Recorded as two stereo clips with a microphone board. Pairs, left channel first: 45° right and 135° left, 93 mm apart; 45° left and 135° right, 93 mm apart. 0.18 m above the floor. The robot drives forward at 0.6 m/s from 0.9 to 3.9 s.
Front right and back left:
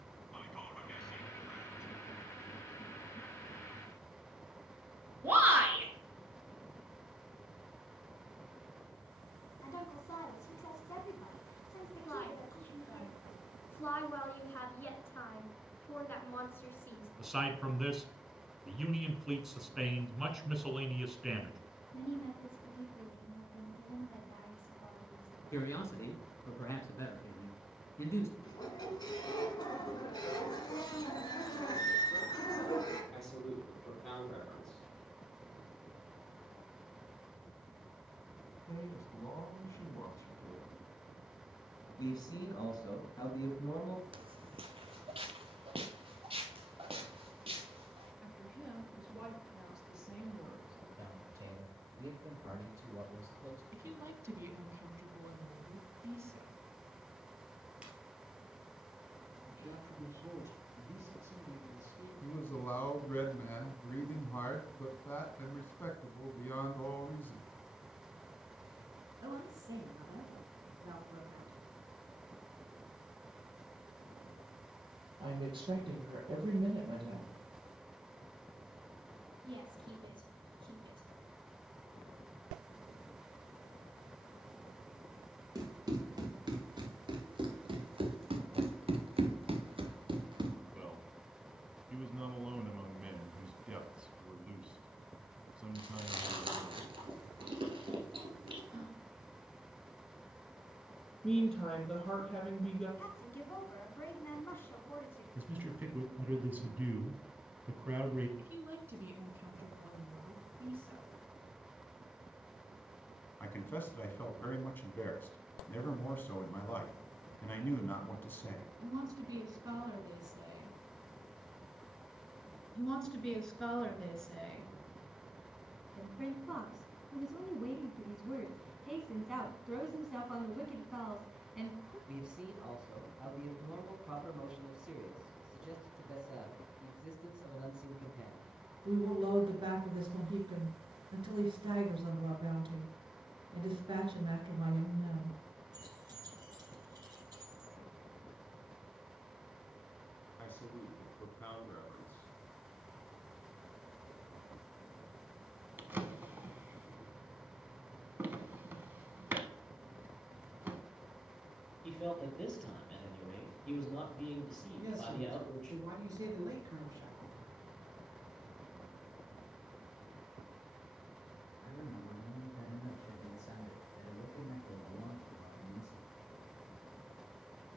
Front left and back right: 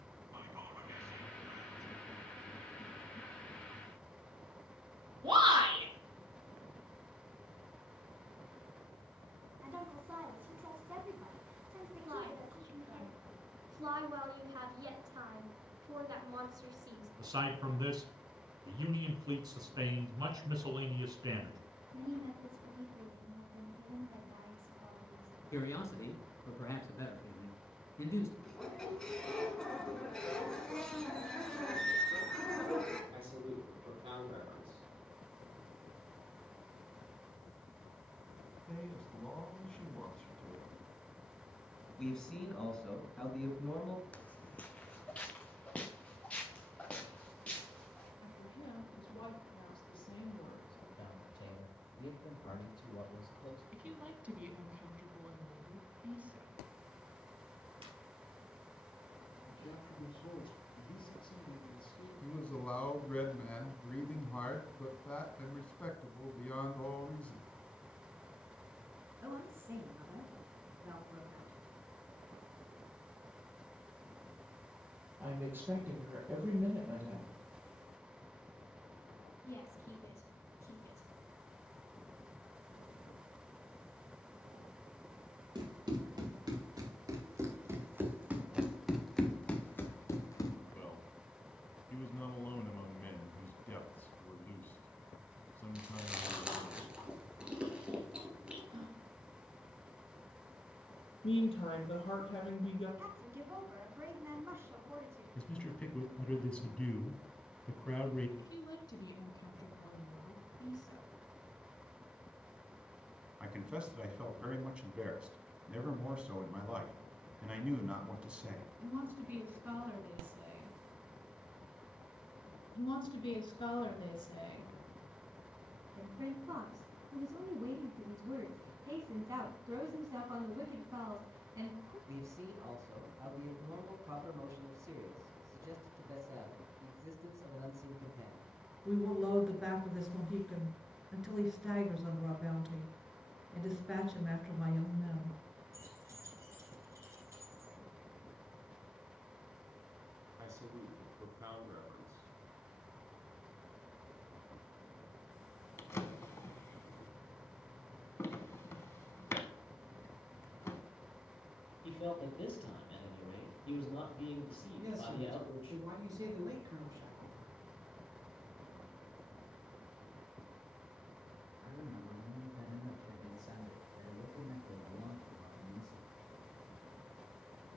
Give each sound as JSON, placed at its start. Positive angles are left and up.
{"t": 0.3, "sound": "whispering", "azimuth_deg": -115, "distance_m": 1.1}
{"t": 5.2, "sound": "a shout", "azimuth_deg": -160, "distance_m": 3.0}
{"t": 9.6, "sound": "a woman speaking", "azimuth_deg": -75, "distance_m": 1.4}
{"t": 12.1, "sound": "a woman speaking", "azimuth_deg": -105, "distance_m": 1.7}
{"t": 17.2, "sound": "a man speaking", "azimuth_deg": -140, "distance_m": 1.4}
{"t": 21.9, "sound": "a woman speaking", "azimuth_deg": -110, "distance_m": 3.5}
{"t": 25.5, "sound": "a man speaking", "azimuth_deg": 0, "distance_m": 1.4}
{"t": 28.4, "sound": "a squeak", "azimuth_deg": -35, "distance_m": 1.5}
{"t": 33.1, "sound": "a man speaking", "azimuth_deg": -130, "distance_m": 5.0}
{"t": 38.7, "sound": "a man speaking", "azimuth_deg": -30, "distance_m": 1.6}
{"t": 42.0, "sound": "a man speaking", "azimuth_deg": -35, "distance_m": 2.0}
{"t": 44.1, "sound": "footsteps", "azimuth_deg": 120, "distance_m": 0.5}
{"t": 48.2, "sound": "a woman speaking", "azimuth_deg": 55, "distance_m": 3.0}
{"t": 51.0, "sound": "a man speaking", "azimuth_deg": 85, "distance_m": 4.5}
{"t": 53.7, "sound": "a woman speaking", "azimuth_deg": 165, "distance_m": 1.1}
{"t": 57.8, "sound": "a ringtone", "azimuth_deg": -150, "distance_m": 2.0}
{"t": 59.5, "sound": "a man speaking", "azimuth_deg": 75, "distance_m": 4.0}
{"t": 62.2, "sound": "a man speaking", "azimuth_deg": -15, "distance_m": 1.1}
{"t": 69.2, "sound": "a woman speaking", "azimuth_deg": 170, "distance_m": 2.5}
{"t": 75.2, "sound": "a woman speaking", "azimuth_deg": 160, "distance_m": 2.5}
{"t": 79.5, "sound": "a woman speaking", "azimuth_deg": 105, "distance_m": 4.0}
{"t": 85.5, "sound": "running footsteps", "azimuth_deg": -175, "distance_m": 3.0}
{"t": 90.7, "sound": "a man speaking", "azimuth_deg": 75, "distance_m": 1.0}
{"t": 95.8, "sound": "chewing", "azimuth_deg": 145, "distance_m": 1.7}
{"t": 98.7, "sound": "a gasp", "azimuth_deg": -150, "distance_m": 3.0}
{"t": 101.2, "sound": "a woman speaking", "azimuth_deg": 40, "distance_m": 4.5}
{"t": 103.0, "sound": "a woman speaking", "azimuth_deg": -90, "distance_m": 1.3}
{"t": 105.3, "sound": "a man speaking", "azimuth_deg": 105, "distance_m": 1.2}
{"t": 108.4, "sound": "a woman speaking", "azimuth_deg": 75, "distance_m": 2.5}
{"t": 113.4, "sound": "a man speaking", "azimuth_deg": -75, "distance_m": 1.2}
{"t": 118.8, "sound": "a woman speaking", "azimuth_deg": 160, "distance_m": 2.5}
{"t": 122.8, "sound": "a woman speaking", "azimuth_deg": 35, "distance_m": 2.0}
{"t": 126.0, "sound": "a woman speaking", "azimuth_deg": -140, "distance_m": 1.2}
{"t": 132.1, "sound": "a man speaking", "azimuth_deg": -155, "distance_m": 1.5}
{"t": 138.8, "sound": "a woman speaking", "azimuth_deg": 140, "distance_m": 2.5}
{"t": 145.7, "sound": "keys jangling", "azimuth_deg": 170, "distance_m": 1.9}
{"t": 150.4, "sound": "a man speaking", "azimuth_deg": -105, "distance_m": 1.4}
{"t": 155.8, "sound": "a drawer", "azimuth_deg": 85, "distance_m": 0.7}
{"t": 161.8, "sound": "a man speaking", "azimuth_deg": 40, "distance_m": 3.5}
{"t": 164.8, "sound": "a man speaking", "azimuth_deg": 180, "distance_m": 3.0}
{"t": 171.6, "sound": "a man speaking", "azimuth_deg": -95, "distance_m": 3.5}